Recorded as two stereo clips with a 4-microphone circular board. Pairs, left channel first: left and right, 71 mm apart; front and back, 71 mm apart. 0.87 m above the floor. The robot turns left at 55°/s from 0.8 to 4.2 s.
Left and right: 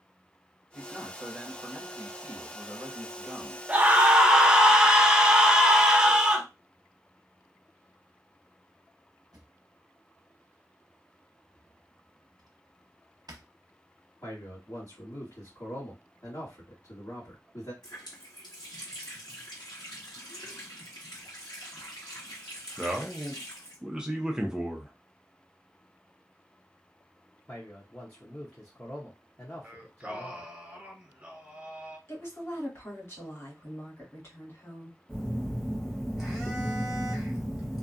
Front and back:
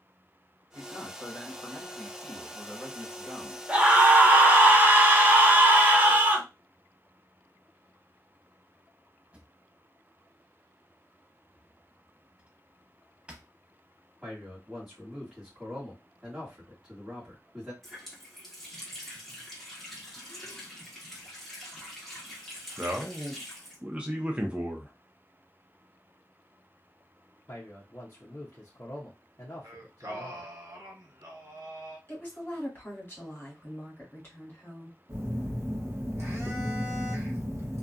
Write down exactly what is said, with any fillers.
He's not, so then for next week's season, whatever he's done. Hyrio at once removed his koromo and offered it to the robber, with a... Now, what is he looking for? Hyrio at once removed his koromo and offered it to the robber. It was the latter part of July when Margaret returned home.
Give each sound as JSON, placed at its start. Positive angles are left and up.
{"t": 0.7, "sound": "a man speaking", "azimuth_deg": 15, "distance_m": 1.2}
{"t": 3.7, "sound": "a scream", "azimuth_deg": -125, "distance_m": 0.5}
{"t": 9.3, "sound": "a drawer", "azimuth_deg": -110, "distance_m": 0.7}
{"t": 14.2, "sound": "a man speaking", "azimuth_deg": 95, "distance_m": 1.7}
{"t": 17.8, "sound": "a running tap", "azimuth_deg": 85, "distance_m": 1.2}
{"t": 22.8, "sound": "a man speaking", "azimuth_deg": -150, "distance_m": 0.5}
{"t": 27.5, "sound": "a man speaking", "azimuth_deg": 40, "distance_m": 0.8}
{"t": 29.6, "sound": "singing", "azimuth_deg": -160, "distance_m": 1.2}
{"t": 32.1, "sound": "a woman speaking", "azimuth_deg": 50, "distance_m": 1.7}
{"t": 35.1, "sound": "a phone buzzing", "azimuth_deg": -175, "distance_m": 1.3}